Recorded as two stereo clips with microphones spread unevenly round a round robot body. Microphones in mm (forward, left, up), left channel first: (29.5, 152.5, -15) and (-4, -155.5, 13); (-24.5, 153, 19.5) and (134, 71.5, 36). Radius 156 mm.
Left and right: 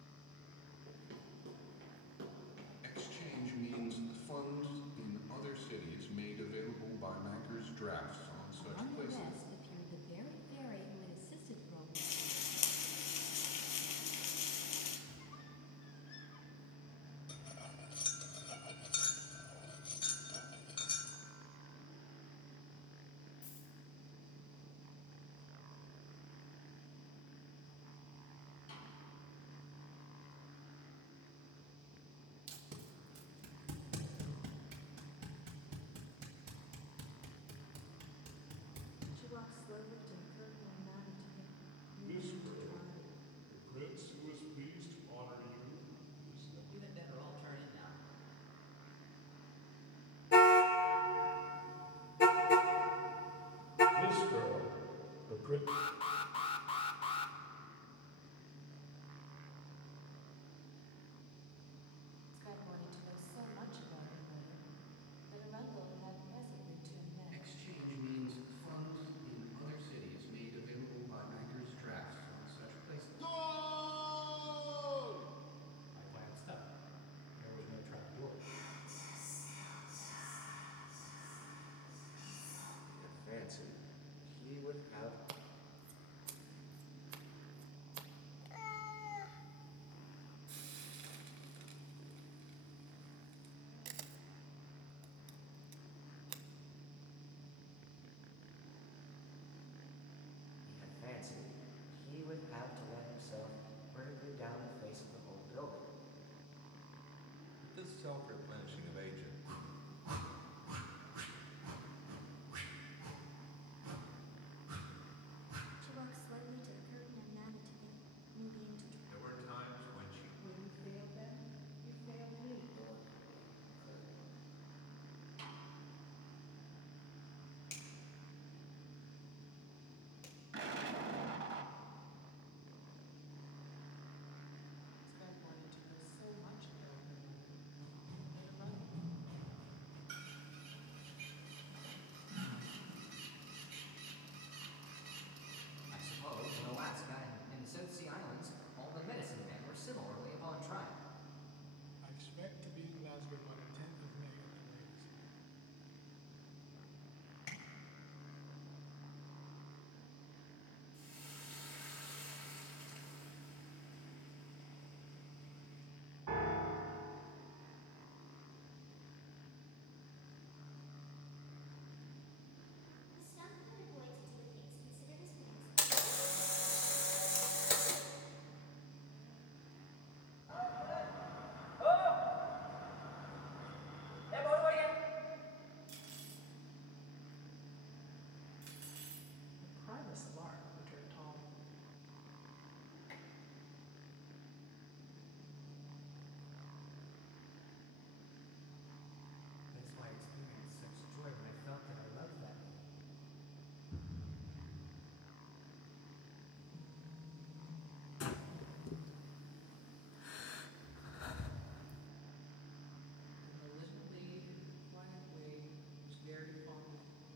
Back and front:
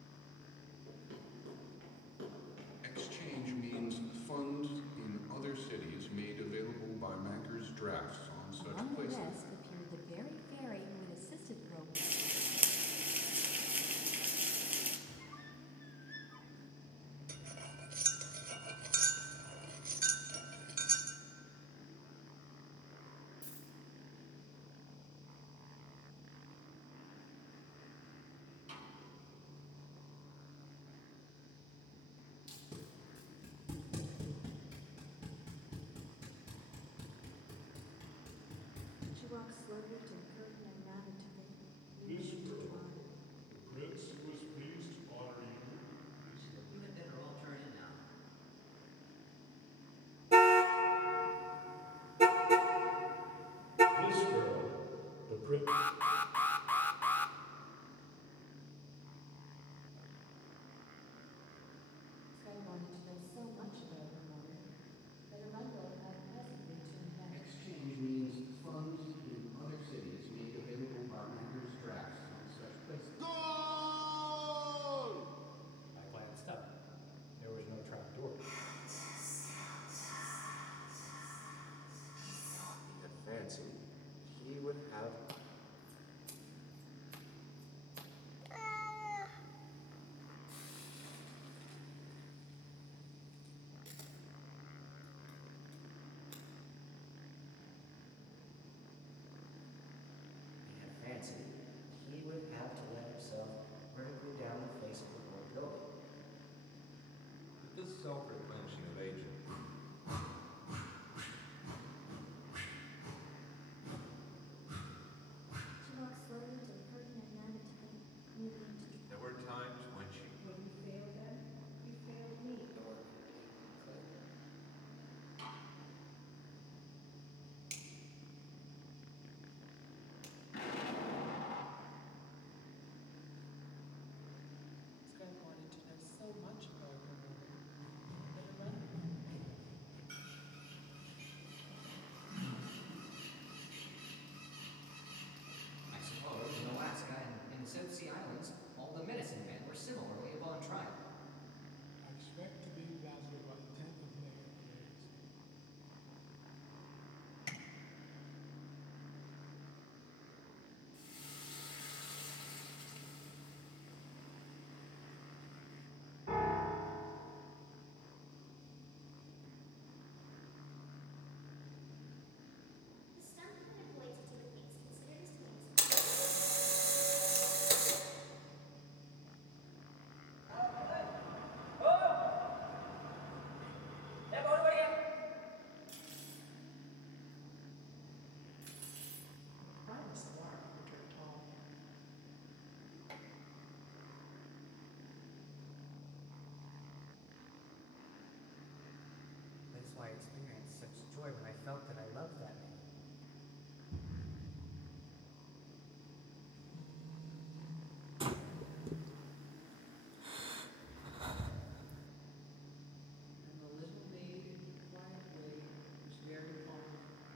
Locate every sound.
0.9 s running footsteps: 45° right, 5 m; by 3.8 s 40° right, 7.5 m
2.8 s a man speaking: 140° left, 1.8 m
8.6 s a woman speaking: 80° left, 2.5 m
11.9 s frying: 55° left, 1.5 m
15.1 s a squeak: 75° left, 1.2 m
17.3 s cutlery clinking: 15° left, 0.8 m
23.4 s a dropped coin: 40° left, 4.5 m
28.7 s a snare drum: 20° left, 4.5 m
32.5 s tape being pulled: 100° right, 2 m
39.1 s a woman speaking: 30° left, 1.1 m
42.0 s a man speaking: 50° right, 4.5 m
46.7 s a man speaking: 30° right, 5 m
50.3 s a car horn: 25° left, 2.5 m
54.0 s a man speaking: 15° right, 2 m
55.7 s an alarm: 105° left, 0.5 m
62.3 s a woman speaking: 105° right, 2.5 m
67.3 s a man speaking: 105° right, 5 m
73.2 s a shout: 35° left, 0.9 m
76.0 s a man speaking: 105° left, 3 m
78.4 s whispering: 70° left, 2 m
82.9 s a man speaking: 110° left, 1.6 m
85.3 s scissors: 75° right, 0.9 m
88.4 s a cat meowing: 65° left, 0.6 m
90.5 s frying: 135° right, 1.8 m
93.8 s a camera shutter: 80° right, 0.7 m
100.7 s a man speaking: straight ahead, 5 m
107.6 s a man speaking: 150° right, 1.6 m
109.5 s a whoosh: 65° right, 4 m
115.8 s a woman speaking: 105° right, 2 m
119.1 s a man speaking: 60° left, 4 m
120.4 s a woman speaking: straight ahead, 4.5 m
122.8 s a microwave: 30° left, 4.5 m
125.4 s a snare drum: 55° right, 3 m
127.7 s a finger snap: straight ahead, 3 m
130.5 s an explosion: 155° right, 0.8 m
135.1 s a woman speaking: 105° left, 2.5 m
137.8 s running footsteps: 55° right, 4 m; by 140.0 s 45° right, 5.5 m
140.1 s a bird: 80° right, 2 m
145.9 s a man speaking: 5° left, 4.5 m
152.0 s a man speaking: 80° right, 1.6 m
157.5 s tapping: 90° left, 4.5 m
160.9 s frying: 155° left, 1.5 m
166.3 s a piano: 80° right, 3 m
173.2 s a woman speaking: 10° left, 5 m
175.8 s a camera shutter: straight ahead, 1.7 m
180.5 s a shout: 5° left, 2 m
185.9 s cutlery clinking: 40° right, 2.5 m
189.6 s a woman speaking: 10° right, 2.5 m
193.1 s dishes clattering: 35° left, 1.8 m
199.7 s a man speaking: 55° left, 1.8 m
203.9 s a thud: 5° right, 0.9 m
206.6 s a phone buzzing: 165° left, 0.8 m
208.2 s breathing: 35° left, 0.7 m
213.4 s a woman speaking: 60° right, 5 m